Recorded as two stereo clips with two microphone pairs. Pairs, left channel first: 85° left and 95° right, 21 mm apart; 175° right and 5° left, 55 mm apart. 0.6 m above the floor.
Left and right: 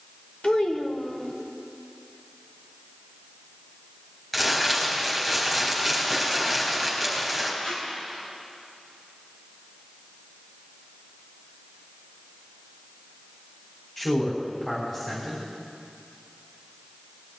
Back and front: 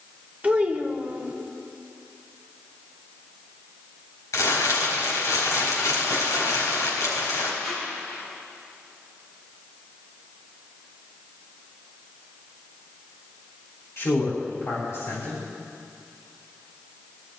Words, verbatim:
Buyurun. Sure, farm assented.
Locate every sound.
0.4 s a child speaking: 70° left, 1.3 m
4.3 s crumpling: 165° left, 4 m
7.6 s tape being pulled: 100° left, 5.5 m
14.0 s a man speaking: 150° left, 3.5 m